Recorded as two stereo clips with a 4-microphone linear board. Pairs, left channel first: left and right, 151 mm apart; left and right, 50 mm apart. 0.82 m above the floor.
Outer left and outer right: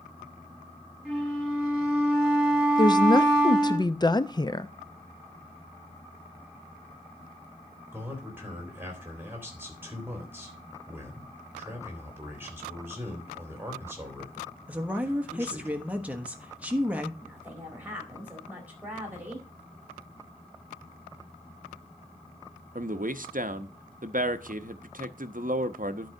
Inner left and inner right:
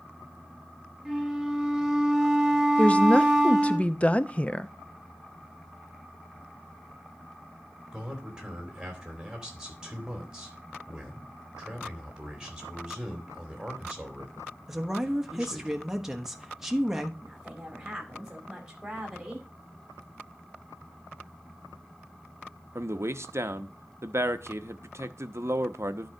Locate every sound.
1.1 s a flute: 5° right (ahead or behind), 2.0 m
2.8 s a woman speaking: 30° left (ahead or behind), 0.5 m
7.9 s a man speaking: 15° right (ahead or behind), 3.5 m
14.7 s a woman speaking: 10° right (ahead or behind), 1.2 m
17.2 s a woman speaking: 10° right (ahead or behind), 4 m
22.8 s a man speaking: 65° right (ahead or behind), 0.7 m